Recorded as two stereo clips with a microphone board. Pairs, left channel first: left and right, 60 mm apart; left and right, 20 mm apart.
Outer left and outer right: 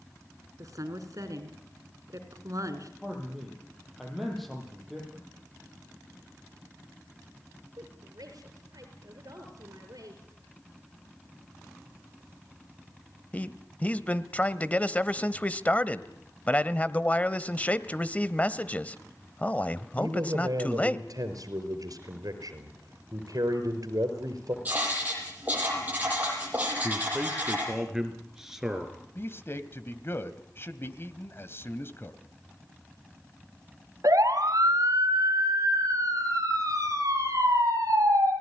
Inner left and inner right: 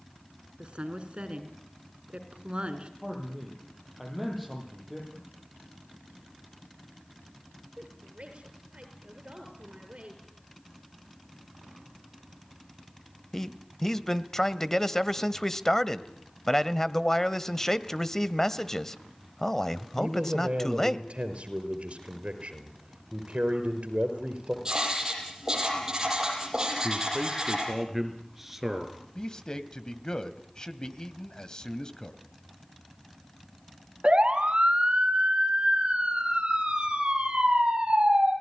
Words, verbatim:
The sun was setting. It plunged. Pardon me. I meant something different. It's great. I drove it off on my way. He, he's been trying to get us ever since we started, but I didn't have the wireless in shape to receive messages. Oh, I hope it's not too late. He was a man of intense religious conviction, who carried into every thought. To his face, they called him Sir. Beefsteak, to be good, should be eaten as soon as cooked.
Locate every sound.
0.6 s a woman speaking: 65° right (ahead or behind), 4 m
3.0 s a man speaking: centre (ahead or behind), 9.5 m
7.8 s a woman speaking: 70° right (ahead or behind), 6 m
13.3 s a man speaking: 25° left (ahead or behind), 1.1 m
20.0 s a man speaking: 75° right (ahead or behind), 5 m
24.6 s writing: 25° right (ahead or behind), 9 m
26.8 s a man speaking: 5° right (ahead or behind), 4 m
29.1 s a man speaking: 40° left (ahead or behind), 1.9 m
34.0 s a siren: 65° right (ahead or behind), 3 m; by 38.3 s 55° right (ahead or behind), 8 m